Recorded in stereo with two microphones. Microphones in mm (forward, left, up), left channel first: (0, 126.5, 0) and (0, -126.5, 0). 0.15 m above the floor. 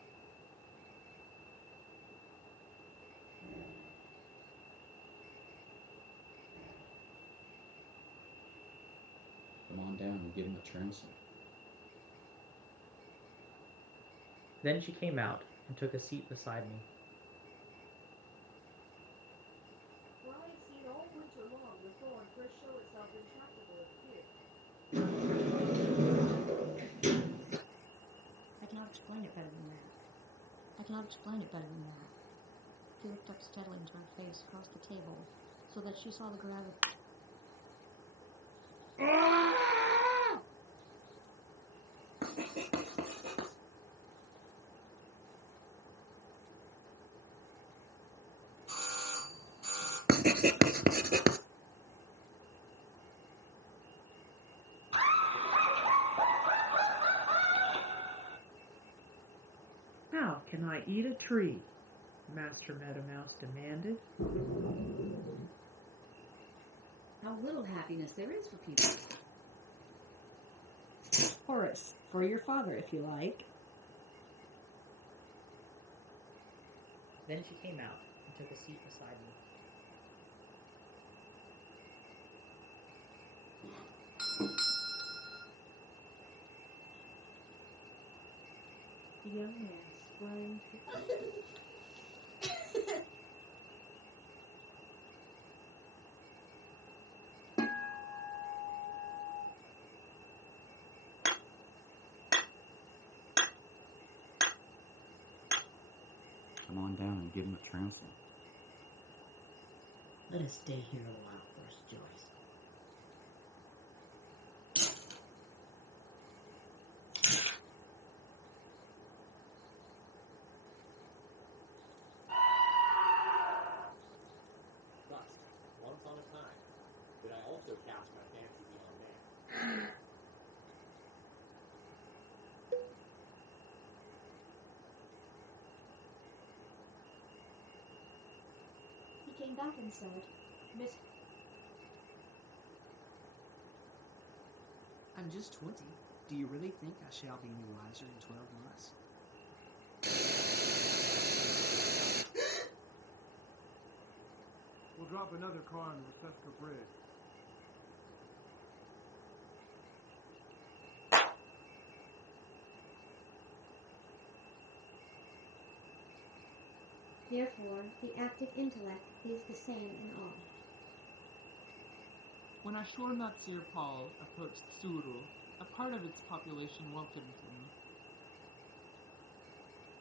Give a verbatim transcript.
Come on down and give him a trouncing. Then she came out and took a seat beside me. Well, I've seen all winter long the thorn first show itself intractable as here. I cannot explain it better than that. I cannot explain it better than that. She looked up steadily into my face across the table, so that she saw the gravity. How can I eat a tree? Master Meadowmouse demanded. How little happiness there is for people. Horace, for your father, if you like. Then she came out and took a seat beside me. The young man sprang to... Come on down and give him a trouncing. Let us stay here a while first, Joyce. Thus, once on a time, did I also cast my fancy beyond man. He came back and said, Miss... I'm just twenty. Do you really think I shall be any wiser in twelve months? We'll drop another car on the Reseska Bridge. Therefore, the active intellect is the same in all. When our Shornatsir Paul approached Tsuru, a part of its population welcomed him.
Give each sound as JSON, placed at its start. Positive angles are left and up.
{"t": 3.4, "sound": "breathing", "side_deg": -40, "distance_m": 7.0}
{"t": 9.7, "sound": "a man speaking", "side_deg": -45, "distance_m": 4.0}
{"t": 14.6, "sound": "a man speaking", "side_deg": -5, "distance_m": 3.0}
{"t": 20.2, "sound": "a woman speaking", "side_deg": -20, "distance_m": 3.5}
{"t": 24.9, "sound": "a sliding door", "side_deg": -30, "distance_m": 2.5}
{"t": 28.6, "sound": "a woman speaking", "side_deg": -30, "distance_m": 1.5}
{"t": 30.8, "sound": "a woman speaking", "side_deg": -20, "distance_m": 1.5}
{"t": 36.8, "sound": "a ringtone", "side_deg": -5, "distance_m": 0.8}
{"t": 39.0, "sound": "a scream", "side_deg": -45, "distance_m": 3.0}
{"t": 42.2, "sound": "writing", "side_deg": -35, "distance_m": 4.5}
{"t": 48.7, "sound": "a doorbell", "side_deg": -20, "distance_m": 4.0}
{"t": 50.1, "sound": "writing", "side_deg": -35, "distance_m": 0.7}
{"t": 54.9, "sound": "laughter", "side_deg": -25, "distance_m": 1.8}
{"t": 60.1, "sound": "a woman speaking", "side_deg": -5, "distance_m": 2.5}
{"t": 64.2, "sound": "a splash", "side_deg": 75, "distance_m": 3.0}
{"t": 67.2, "sound": "a woman speaking", "side_deg": -40, "distance_m": 3.0}
{"t": 68.8, "sound": "crumpling", "side_deg": 40, "distance_m": 3.0}
{"t": 71.5, "sound": "a woman speaking", "side_deg": 25, "distance_m": 1.4}
{"t": 77.3, "sound": "a man speaking", "side_deg": -35, "distance_m": 2.5}
{"t": 83.6, "sound": "a doorbell", "side_deg": -5, "distance_m": 1.6}
{"t": 89.2, "sound": "a woman speaking", "side_deg": 15, "distance_m": 4.0}
{"t": 90.9, "sound": "a cough", "side_deg": 0, "distance_m": 4.5}
{"t": 97.6, "sound": "a guitar", "side_deg": 15, "distance_m": 3.5}
{"t": 101.2, "sound": "hammering", "side_deg": -45, "distance_m": 6.5}
{"t": 106.7, "sound": "a man speaking", "side_deg": 10, "distance_m": 1.4}
{"t": 110.3, "sound": "a man speaking", "side_deg": 50, "distance_m": 4.0}
{"t": 114.8, "sound": "crumpling", "side_deg": -55, "distance_m": 4.5}
{"t": 117.2, "sound": "a camera shutter", "side_deg": 20, "distance_m": 1.9}
{"t": 122.3, "sound": "a scream", "side_deg": -65, "distance_m": 3.5}
{"t": 125.1, "sound": "a man speaking", "side_deg": -25, "distance_m": 6.0}
{"t": 129.5, "sound": "breathing", "side_deg": -35, "distance_m": 3.0}
{"t": 132.7, "sound": "a cowbell", "side_deg": -50, "distance_m": 0.9}
{"t": 139.3, "sound": "a woman speaking", "side_deg": 5, "distance_m": 4.5}
{"t": 145.2, "sound": "a man speaking", "side_deg": 5, "distance_m": 1.5}
{"t": 150.0, "sound": "a hiss", "side_deg": -40, "distance_m": 0.9}
{"t": 152.3, "sound": "a gasp", "side_deg": 35, "distance_m": 3.5}
{"t": 155.0, "sound": "a man speaking", "side_deg": 10, "distance_m": 1.2}
{"t": 161.1, "sound": "a clap", "side_deg": 10, "distance_m": 4.5}
{"t": 167.3, "sound": "a woman speaking", "side_deg": 40, "distance_m": 4.0}
{"t": 172.6, "sound": "a woman speaking", "side_deg": 20, "distance_m": 1.3}